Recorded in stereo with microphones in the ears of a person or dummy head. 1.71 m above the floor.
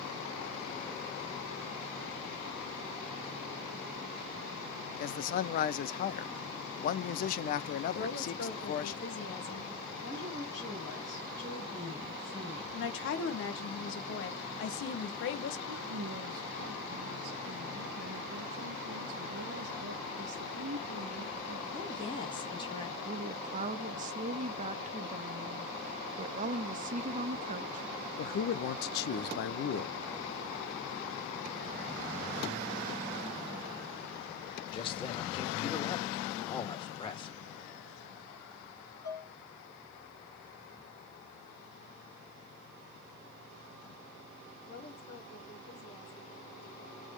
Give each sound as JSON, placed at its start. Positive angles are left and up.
{"t": 5.0, "sound": "a man speaking", "side_deg": 50, "distance_m": 0.5}
{"t": 7.9, "sound": "a woman speaking", "side_deg": 70, "distance_m": 3.0}
{"t": 10.0, "sound": "a woman speaking", "side_deg": 25, "distance_m": 7.0}
{"t": 12.7, "sound": "a woman speaking", "side_deg": 75, "distance_m": 1.7}
{"t": 15.7, "sound": "a woman speaking", "side_deg": -70, "distance_m": 1.0}
{"t": 21.7, "sound": "a woman speaking", "side_deg": 30, "distance_m": 3.5}
{"t": 23.1, "sound": "a woman speaking", "side_deg": -35, "distance_m": 0.9}
{"t": 28.2, "sound": "a man speaking", "side_deg": 60, "distance_m": 0.7}
{"t": 34.7, "sound": "a man speaking", "side_deg": 20, "distance_m": 2.0}
{"t": 39.0, "sound": "dishes clattering", "side_deg": 25, "distance_m": 3.5}
{"t": 44.6, "sound": "a woman speaking", "side_deg": 40, "distance_m": 3.5}